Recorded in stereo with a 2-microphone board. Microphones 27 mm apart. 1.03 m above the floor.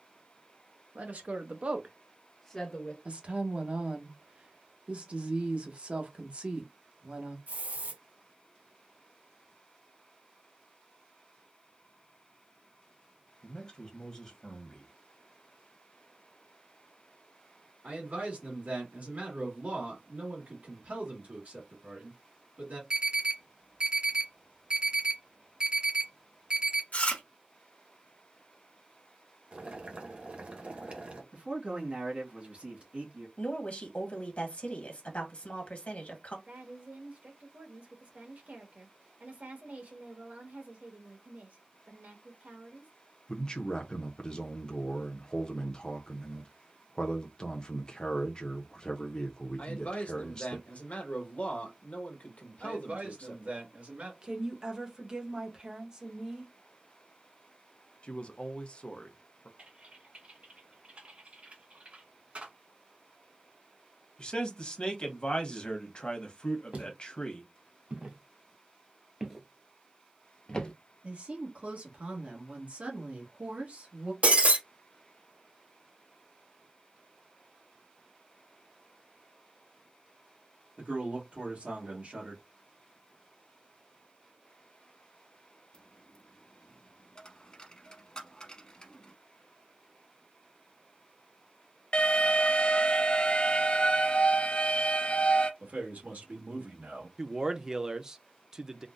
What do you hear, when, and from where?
0.9 s a woman speaking: 80° right, 1.0 m; by 3.0 s 30° left (ahead or behind), 0.9 m
3.0 s a woman speaking: 50° right (ahead or behind), 0.8 m
7.5 s a hiss: 80° right, 1.9 m
13.4 s a man speaking: 25° left (ahead or behind), 1.0 m
17.8 s a man speaking: 75° right (ahead or behind), 1.8 m
22.9 s an alarm: 35° right (ahead or behind), 1.6 m
26.9 s chewing: 70° left (ahead or behind), 1.0 m
29.5 s boiling: 45° right (ahead or behind), 0.8 m
31.3 s a man speaking: 50° right (ahead or behind), 1.6 m
33.4 s a woman speaking: 65° left (ahead or behind), 1.3 m
36.5 s a woman speaking: 80° right, 1.4 m
43.3 s a man speaking: 35° left (ahead or behind), 0.5 m
49.6 s a man speaking: 70° left (ahead or behind), 1.2 m
52.6 s a man speaking: 70° right (ahead or behind), 1.6 m
54.2 s a woman speaking: 30° right (ahead or behind), 1.0 m
58.0 s a man speaking: 40° left (ahead or behind), 0.6 m
59.6 s typing on a keyboard: 55° right (ahead or behind), 2 m
64.2 s a man speaking: 40° left (ahead or behind), 1.0 m
66.7 s footsteps: 60° right (ahead or behind), 2.0 m; by 70.8 s 35° left (ahead or behind), 1.2 m
71.0 s a woman speaking: 60° right (ahead or behind), 1.1 m
74.2 s breaking glass: 60° right (ahead or behind), 1.8 m
80.8 s a man speaking: 65° right (ahead or behind), 1.4 m
85.7 s a dropped coin: 30° left (ahead or behind), 1.1 m
91.9 s an alarm: 40° left (ahead or behind), 0.5 m
95.6 s a man speaking: 80° right, 1.5 m
97.2 s a man speaking: 20° right (ahead or behind), 0.5 m